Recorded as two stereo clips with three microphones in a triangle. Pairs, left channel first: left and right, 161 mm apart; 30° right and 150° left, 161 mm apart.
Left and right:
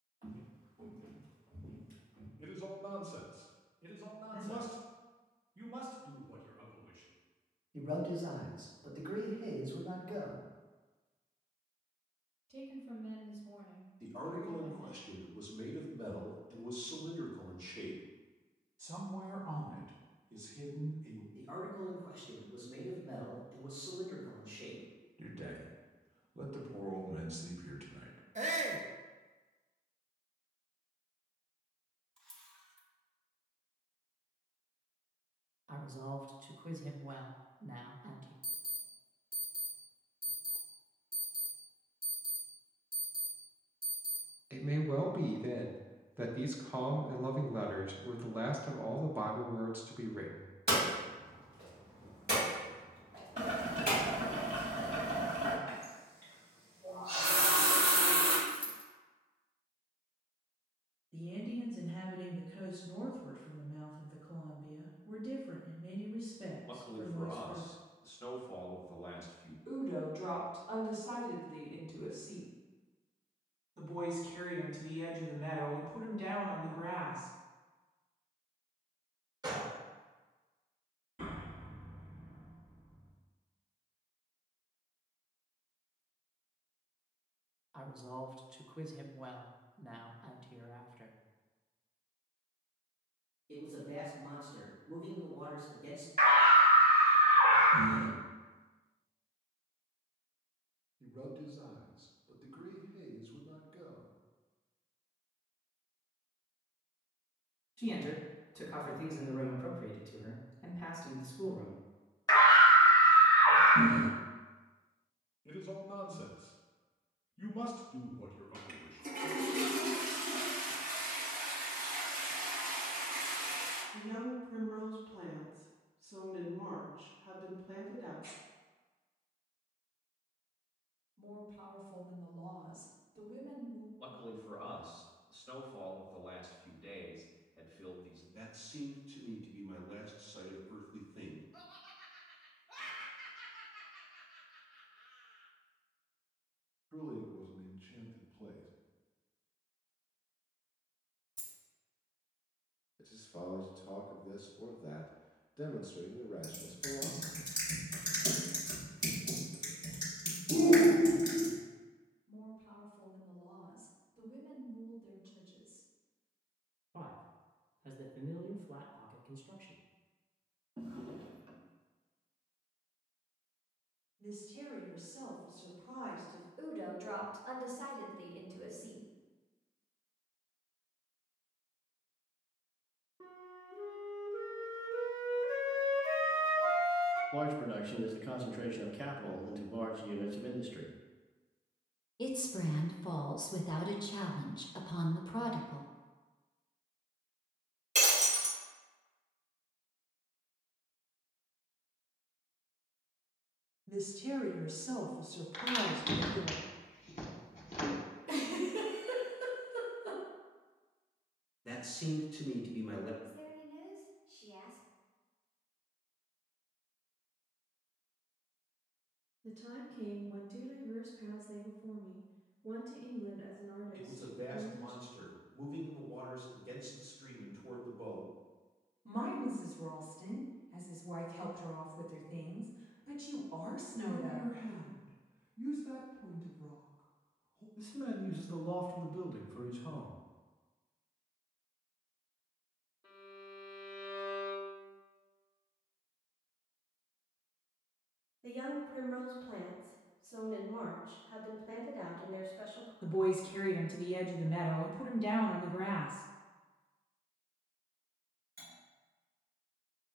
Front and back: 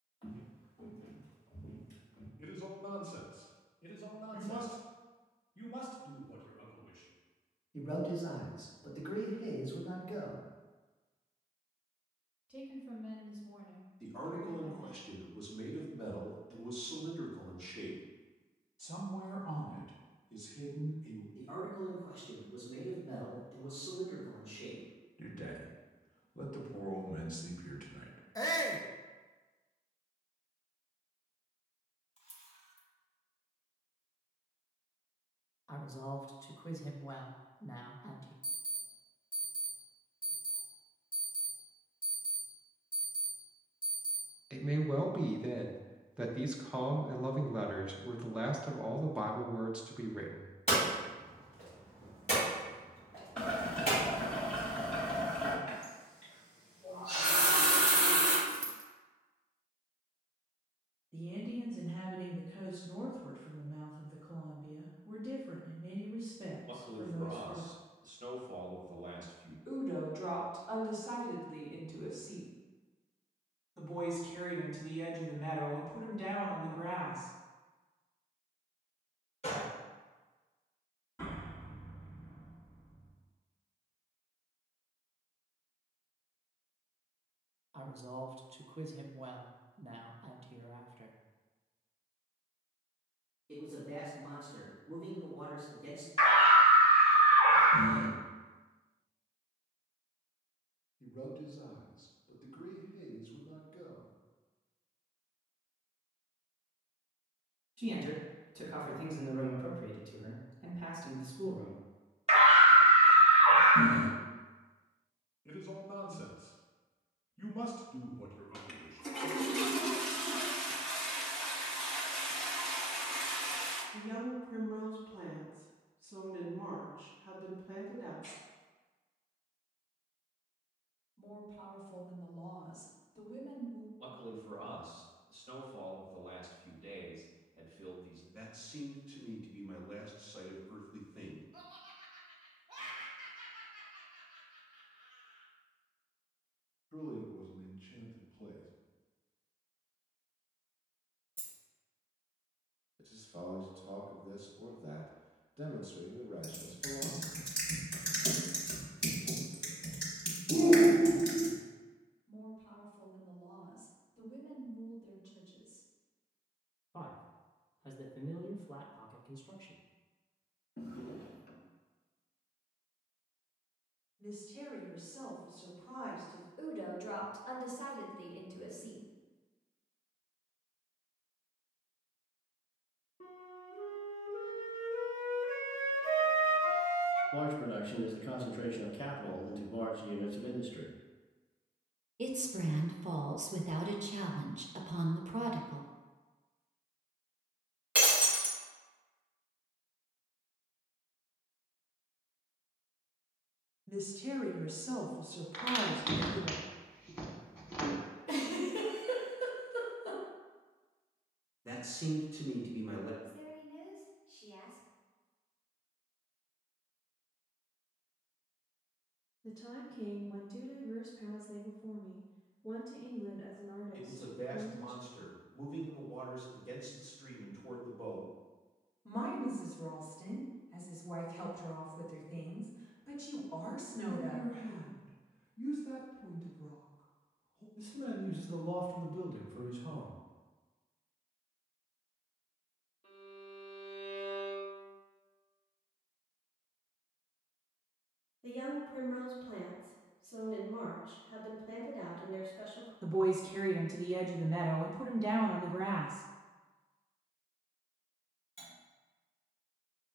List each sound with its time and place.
0.2 s footsteps: 80° right, 1.5 m; by 2.3 s 70° right, 2.5 m
2.4 s a man speaking: 45° right, 1.3 m
3.8 s a man speaking: 45° right, 1.0 m
7.7 s a man speaking: 70° right, 1.5 m
12.5 s a woman speaking: 130° right, 1.3 m
14.0 s a man speaking: 120° right, 1.6 m
18.8 s a woman speaking: 60° right, 1.1 m
21.4 s a man speaking: 40° right, 1.1 m
25.2 s a man speaking: 50° right, 0.9 m
28.4 s a shout: 90° right, 0.5 m
32.2 s a camera shutter: 5° left, 0.8 m
35.7 s a woman speaking: 100° right, 0.6 m
38.4 s an alarm: 65° right, 1.3 m
44.5 s a man speaking: 140° right, 0.5 m
50.7 s hammering: 80° right, 1.8 m
53.4 s boiling: 115° right, 1.3 m
55.7 s a running tap: 80° right, 1.8 m
58.5 s a dropped coin: 95° left, 0.9 m
61.1 s a woman speaking: 135° right, 0.8 m
66.7 s a man speaking: 160° left, 0.9 m
69.7 s a woman speaking: 120° right, 1.6 m
73.8 s a woman speaking: 120° right, 1.6 m
79.4 s a gunshot: 40° right, 0.6 m
81.2 s an explosion: 95° right, 1.5 m
87.7 s a woman speaking: 175° right, 0.5 m
93.5 s a man speaking: 120° right, 1.7 m
96.2 s a scream: 80° right, 2.0 m
101.0 s a man speaking: 40° right, 1.0 m
107.8 s a man speaking: 155° left, 1.1 m
112.3 s a scream: 140° left, 0.8 m
115.5 s a man speaking: 40° left, 1.1 m
118.5 s a toilet flushing: 120° right, 0.7 m
123.9 s a woman speaking: 135° right, 1.3 m
128.2 s tearing paper: 70° right, 1.1 m
131.2 s a woman speaking: 75° right, 1.8 m
134.0 s a man speaking: 170° right, 1.1 m
138.3 s a man speaking: 125° right, 1.0 m
141.5 s laughter: 175° left, 0.7 m
146.9 s a man speaking: 15° right, 1.0 m
151.4 s a dropped coin: 140° right, 0.7 m
153.0 s a man speaking: 135° left, 0.8 m
156.4 s typing on a keyboard: 50° left, 1.0 m
160.5 s a shout: 85° right, 1.3 m
162.3 s a woman speaking: 75° right, 2.0 m
166.9 s a man speaking: 95° right, 0.9 m
170.8 s a drawer: 30° right, 0.6 m
174.2 s a woman speaking: 105° right, 2.0 m
176.6 s a woman speaking: 55° right, 1.3 m
183.2 s a flute: 30° right, 0.8 m
187.3 s a man speaking: 5° right, 0.6 m
192.2 s a woman speaking: 140° left, 0.5 m
197.9 s breaking glass: 130° right, 0.7 m
203.9 s a woman speaking: 145° right, 0.7 m
205.5 s a crack: 45° left, 0.8 m
208.3 s a giggle: 75° right, 1.6 m
211.7 s a man speaking: straight behind, 0.8 m
213.2 s a woman speaking: 105° right, 1.9 m
219.4 s a woman speaking: 95° right, 0.8 m
223.9 s a man speaking: 75° right, 1.8 m
229.1 s a woman speaking: 100° right, 1.5 m
234.1 s a woman speaking: 25° right, 1.3 m
237.8 s a man speaking: 165° left, 0.9 m
243.0 s a violin: 40° right, 0.8 m
248.4 s a woman speaking: 80° right, 1.7 m
253.0 s a woman speaking: 105° left, 0.7 m
258.6 s cutlery clinking: 75° right, 1.6 m